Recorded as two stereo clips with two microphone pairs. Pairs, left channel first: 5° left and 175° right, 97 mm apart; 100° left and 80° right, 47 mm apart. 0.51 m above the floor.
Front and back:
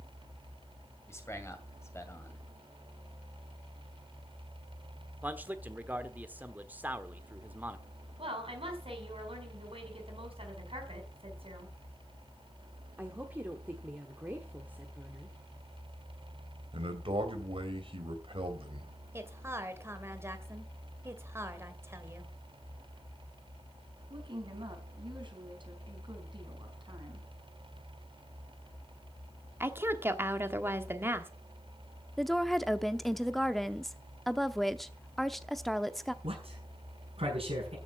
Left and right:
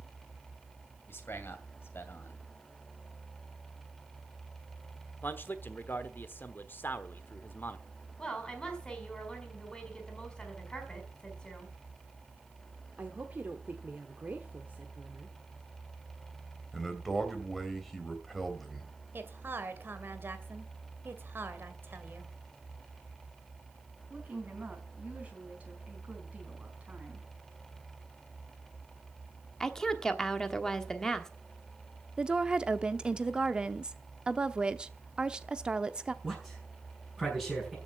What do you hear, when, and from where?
1.1 s a man speaking: 70° left, 2.5 m
5.2 s a man speaking: 120° left, 1.2 m
8.2 s a woman speaking: 175° left, 5 m
13.0 s a woman speaking: 110° right, 1.2 m
16.7 s a man speaking: 170° right, 3 m
19.1 s a woman speaking: 110° right, 2 m
24.1 s a woman speaking: 140° right, 4 m
29.6 s a woman speaking: 160° left, 1.3 m
32.2 s a woman speaking: 70° right, 0.7 m
36.2 s a man speaking: 160° right, 6.5 m